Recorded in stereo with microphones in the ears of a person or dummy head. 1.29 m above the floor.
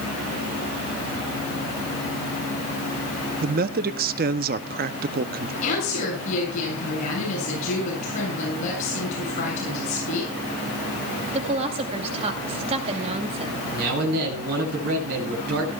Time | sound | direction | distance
3.4 | a man speaking | 45° right (ahead or behind) | 0.7 m
5.6 | a woman speaking | 45° left (ahead or behind) | 8 m
11.3 | a woman speaking | 40° right (ahead or behind) | 2.5 m
13.7 | a man speaking | 60° right (ahead or behind) | 8.5 m